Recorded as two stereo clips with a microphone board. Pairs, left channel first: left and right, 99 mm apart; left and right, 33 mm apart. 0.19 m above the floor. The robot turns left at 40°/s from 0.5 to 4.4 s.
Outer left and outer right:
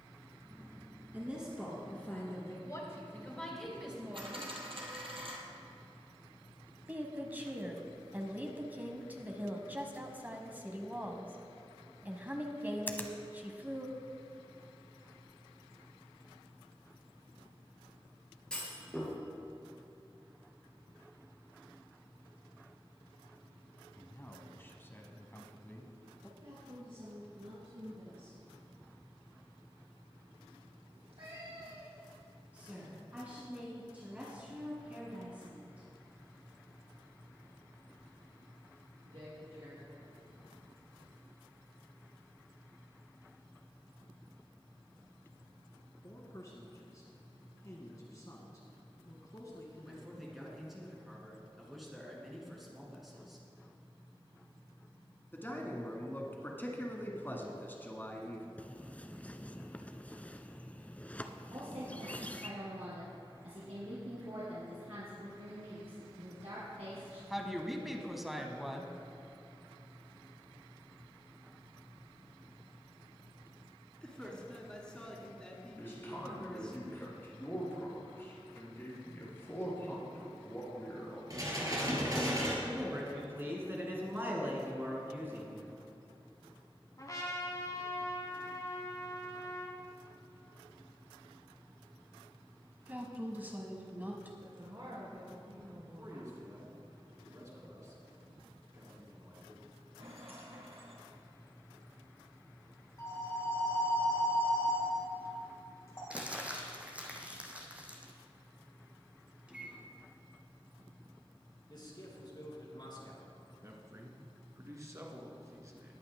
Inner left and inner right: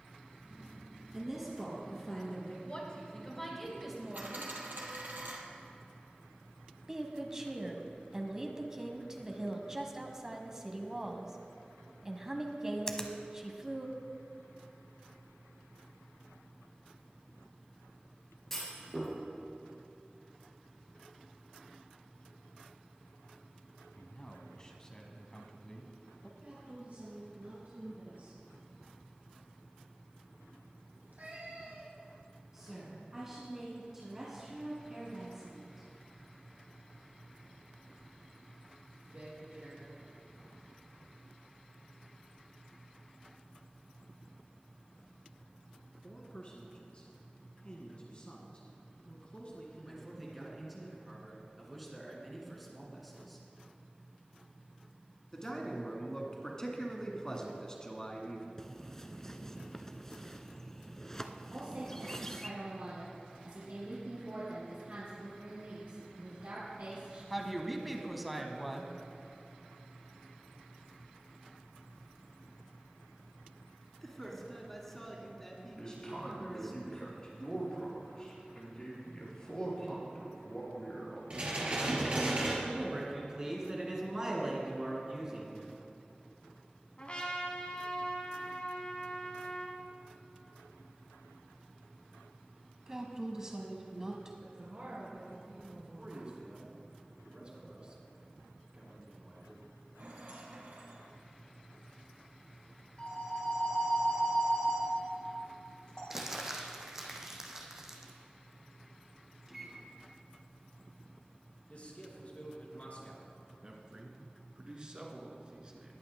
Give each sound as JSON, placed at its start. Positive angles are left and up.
{"t": 1.1, "sound": "a woman speaking", "azimuth_deg": -160, "distance_m": 2.0}
{"t": 2.6, "sound": "a woman speaking", "azimuth_deg": 40, "distance_m": 3.0}
{"t": 4.1, "sound": "a dropped coin", "side_deg": -55, "distance_m": 2.0}
{"t": 6.9, "sound": "a woman speaking", "side_deg": -20, "distance_m": 1.1}
{"t": 12.9, "sound": "a finger snap", "side_deg": 20, "distance_m": 0.9}
{"t": 18.5, "sound": "a clunk", "side_deg": 10, "distance_m": 4.0}
{"t": 24.0, "sound": "a man speaking", "side_deg": 25, "distance_m": 1.3}
{"t": 26.4, "sound": "a woman speaking", "side_deg": -60, "distance_m": 3.5}
{"t": 30.9, "sound": "a cat meowing", "side_deg": -75, "distance_m": 4.5}
{"t": 32.5, "sound": "a woman speaking", "side_deg": -15, "distance_m": 2.0}
{"t": 39.0, "sound": "a man speaking", "side_deg": -75, "distance_m": 4.5}
{"t": 46.0, "sound": "a man speaking", "side_deg": 35, "distance_m": 1.6}
{"t": 49.9, "sound": "a man speaking", "side_deg": 0, "distance_m": 2.5}
{"t": 55.3, "sound": "a man speaking", "side_deg": 20, "distance_m": 1.9}
{"t": 58.6, "sound": "a bird", "side_deg": 15, "distance_m": 0.6}
{"t": 61.5, "sound": "a woman speaking", "side_deg": -75, "distance_m": 4.0}
{"t": 67.3, "sound": "a woman speaking", "side_deg": 0, "distance_m": 1.1}
{"t": 74.0, "sound": "a man speaking", "side_deg": 10, "distance_m": 2.0}
{"t": 75.8, "sound": "a man speaking", "side_deg": 20, "distance_m": 4.5}
{"t": 81.3, "sound": "dishes clattering", "side_deg": -40, "distance_m": 3.0}
{"t": 82.6, "sound": "a man speaking", "side_deg": -20, "distance_m": 2.5}
{"t": 87.0, "sound": "a trumpet", "side_deg": 35, "distance_m": 1.7}
{"t": 92.9, "sound": "a woman speaking", "side_deg": -20, "distance_m": 1.1}
{"t": 94.4, "sound": "a woman speaking", "side_deg": -55, "distance_m": 2.5}
{"t": 96.0, "sound": "a man speaking", "side_deg": -35, "distance_m": 3.0}
{"t": 100.0, "sound": "a rattle", "side_deg": -75, "distance_m": 4.0}
{"t": 103.0, "sound": "a phone ringing", "side_deg": 35, "distance_m": 4.5}
{"t": 106.1, "sound": "crumpling", "side_deg": -15, "distance_m": 1.5}
{"t": 109.5, "sound": "a microwave", "side_deg": -15, "distance_m": 1.7}
{"t": 111.7, "sound": "a man speaking", "side_deg": 45, "distance_m": 3.0}
{"t": 113.6, "sound": "a man speaking", "side_deg": -30, "distance_m": 2.0}